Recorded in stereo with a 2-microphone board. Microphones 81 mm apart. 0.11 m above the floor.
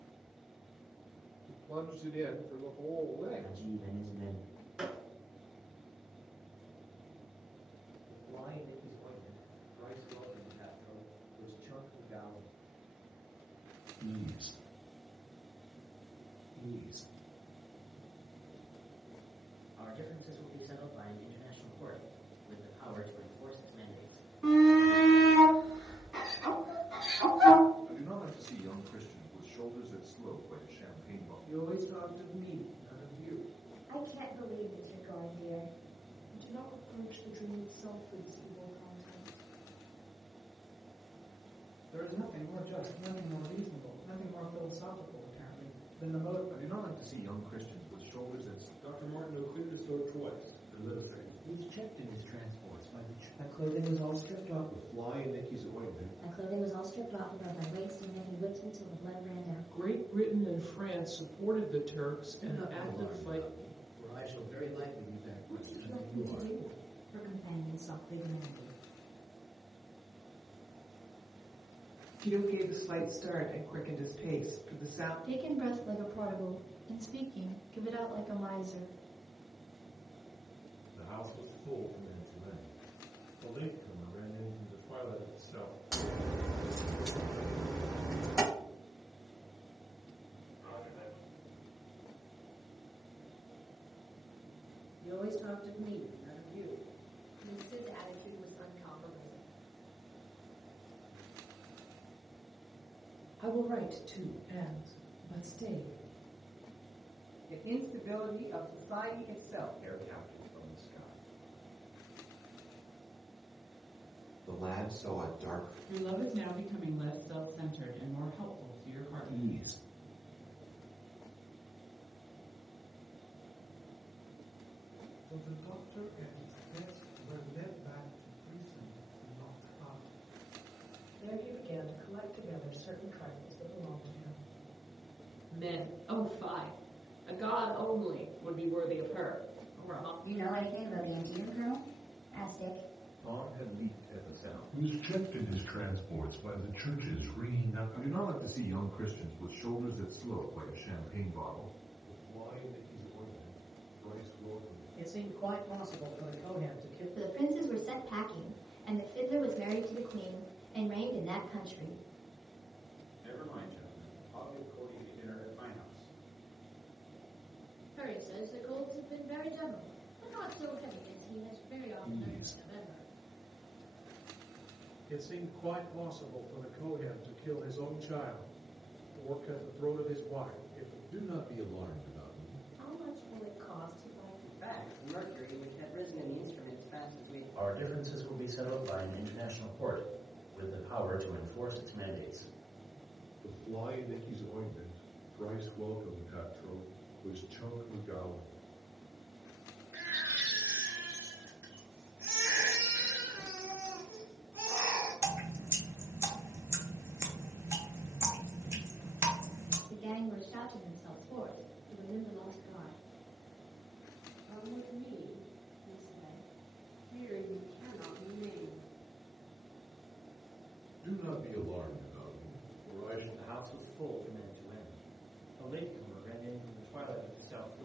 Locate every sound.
1.5 s a man speaking: 20° right (ahead or behind), 1.6 m; by 3.5 s 10° left (ahead or behind), 2.5 m
3.4 s a man speaking: 15° right (ahead or behind), 1.1 m
4.8 s a gunshot: 10° right (ahead or behind), 0.6 m
8.1 s a man speaking: 30° right (ahead or behind), 1.2 m
14.0 s a man speaking: 15° left (ahead or behind), 1.4 m
16.6 s a man speaking: 25° left (ahead or behind), 1.3 m
19.8 s a man speaking: 15° right (ahead or behind), 1.2 m
24.4 s a shout: 5° left (ahead or behind), 1.7 m
27.9 s a man speaking: 5° right (ahead or behind), 1.3 m
31.4 s a woman speaking: 25° right (ahead or behind), 1.8 m
33.9 s a woman speaking: 35° right (ahead or behind), 1.2 m
36.3 s a woman speaking: 15° left (ahead or behind), 1.3 m
41.9 s a man speaking: 30° left (ahead or behind), 1.5 m
46.5 s a man speaking: 25° left (ahead or behind), 1.2 m
48.8 s a man speaking: 25° left (ahead or behind), 1.3 m
51.4 s a man speaking: 30° right (ahead or behind), 1.7 m
53.4 s a woman speaking: 15° left (ahead or behind), 1.8 m
54.7 s a man speaking: 5° right (ahead or behind), 1.3 m
56.2 s a woman speaking: 5° right (ahead or behind), 1.5 m
59.7 s a woman speaking: 5° left (ahead or behind), 1.1 m
62.4 s a man speaking: 5° right (ahead or behind), 1.9 m
65.5 s a woman speaking: 35° left (ahead or behind), 1.5 m
72.2 s a woman speaking: 20° right (ahead or behind), 1.1 m
75.2 s a woman speaking: 15° left (ahead or behind), 1.5 m
81.0 s a man speaking: 25° left (ahead or behind), 2.0 m
85.9 s a crack: 5° left (ahead or behind), 1.7 m
90.6 s a man speaking: 10° right (ahead or behind), 2.0 m
95.0 s a woman speaking: 5° left (ahead or behind), 1.3 m
97.4 s a woman speaking: 25° left (ahead or behind), 1.6 m
103.4 s a woman speaking: 15° left (ahead or behind), 1.5 m
107.5 s a man speaking: 30° right (ahead or behind), 1.8 m
109.8 s a man speaking: 5° left (ahead or behind), 1.6 m
114.5 s a man speaking: 15° left (ahead or behind), 1.5 m
115.9 s a woman speaking: 20° right (ahead or behind), 1.1 m
119.3 s a man speaking: 20° right (ahead or behind), 1.3 m
125.3 s a man speaking: 35° left (ahead or behind), 1.4 m
131.2 s a woman speaking: 10° left (ahead or behind), 2.0 m
135.5 s a woman speaking: 5° left (ahead or behind), 1.2 m
140.2 s a woman speaking: 30° left (ahead or behind), 2.0 m
143.2 s a man speaking: 30° right (ahead or behind), 1.9 m
144.7 s a man speaking: 20° left (ahead or behind), 1.3 m
147.9 s a man speaking: 30° left (ahead or behind), 2.0 m
152.1 s a man speaking: 5° left (ahead or behind), 1.9 m
155.0 s a man speaking: centre (ahead or behind), 1.7 m
157.2 s a woman speaking: 10° left (ahead or behind), 1.2 m
163.2 s a man speaking: 5° left (ahead or behind), 1.9 m
167.9 s a woman speaking: 20° left (ahead or behind), 1.2 m
172.0 s a man speaking: 20° right (ahead or behind), 1.5 m
175.1 s a man speaking: centre (ahead or behind), 1.2 m
181.1 s a man speaking: 5° right (ahead or behind), 1.4 m
182.8 s a woman speaking: 10° left (ahead or behind), 1.9 m
184.4 s a man speaking: 30° left (ahead or behind), 1.7 m
187.6 s a man speaking: 40° right (ahead or behind), 1.3 m
193.4 s a man speaking: 20° left (ahead or behind), 1.1 m
199.9 s a baby crying: 30° right (ahead or behind), 1.2 m
205.2 s dripping: 30° right (ahead or behind), 0.5 m
209.9 s a woman speaking: 20° left (ahead or behind), 1.4 m
214.5 s a woman speaking: 10° right (ahead or behind), 1.4 m
221.0 s a man speaking: 20° right (ahead or behind), 1.9 m
223.3 s a man speaking: 30° right (ahead or behind), 1.6 m